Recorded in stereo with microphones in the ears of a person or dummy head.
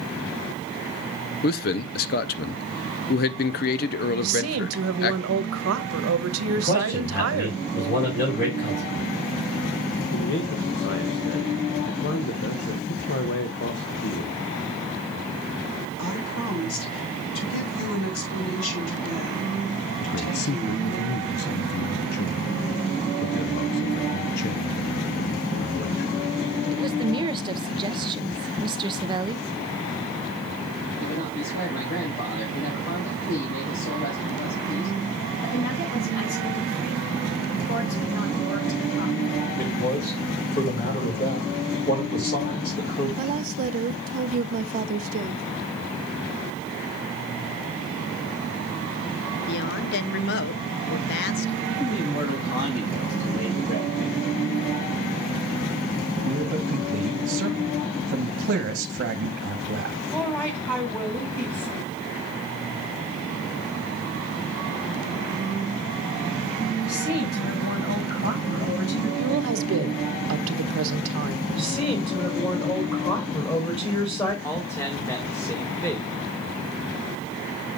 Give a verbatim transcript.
Ruthven, a Scotchman, who had been created Earl of Brentford. You seem to have won old Cropper over to your side entirely. Was one of no great consequence. The interesting side is that one defensive pushed my way across the field. I promised to give you an explanation today. To see if you can do something with the children. But their loves of the children. It was the merest of suggestions, Mister Savelli. Inspired my grandfather, who never found a flea made his sole resident recipes. But the nugget was nice for the free. The boards would not work to the problem. It was, for the matter of that, one of the signs that could. My last letter told you of my father's death. Beyond and remote, or vast. The immortal Condi goes to Lady Red. We were but complete, certainly, from the clearest fragment on left. All right, I will in peace. You seem to have worn old Cropper over to your duel has been, up to the present time. You seem to have worn old Cropper over to your side. All ten met the same fate.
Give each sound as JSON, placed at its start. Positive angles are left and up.
{"t": 1.4, "sound": "a man speaking", "side_deg": 45, "distance_m": 0.7}
{"t": 4.2, "sound": "a woman speaking", "side_deg": -80, "distance_m": 1.1}
{"t": 6.5, "sound": "a man speaking", "side_deg": 55, "distance_m": 5.5}
{"t": 10.1, "sound": "a man speaking", "side_deg": 60, "distance_m": 0.9}
{"t": 16.0, "sound": "a woman speaking", "side_deg": 85, "distance_m": 6.0}
{"t": 20.0, "sound": "a man speaking", "side_deg": 55, "distance_m": 0.5}
{"t": 26.7, "sound": "a woman speaking", "side_deg": -25, "distance_m": 0.9}
{"t": 31.0, "sound": "a man speaking", "side_deg": 65, "distance_m": 5.5}
{"t": 35.4, "sound": "a woman speaking", "side_deg": 60, "distance_m": 6.0}
{"t": 39.6, "sound": "a man speaking", "side_deg": 50, "distance_m": 3.5}
{"t": 43.2, "sound": "a woman speaking", "side_deg": -40, "distance_m": 0.6}
{"t": 49.5, "sound": "a woman speaking", "side_deg": 55, "distance_m": 0.8}
{"t": 51.7, "sound": "a man speaking", "side_deg": 65, "distance_m": 5.5}
{"t": 56.2, "sound": "a man speaking", "side_deg": -60, "distance_m": 1.0}
{"t": 60.1, "sound": "a woman speaking", "side_deg": 15, "distance_m": 3.0}
{"t": 66.8, "sound": "a woman speaking", "side_deg": 60, "distance_m": 7.5}
{"t": 69.2, "sound": "a woman speaking", "side_deg": -75, "distance_m": 1.1}
{"t": 71.5, "sound": "a woman speaking", "side_deg": 30, "distance_m": 4.5}
{"t": 74.4, "sound": "a man speaking", "side_deg": 20, "distance_m": 2.0}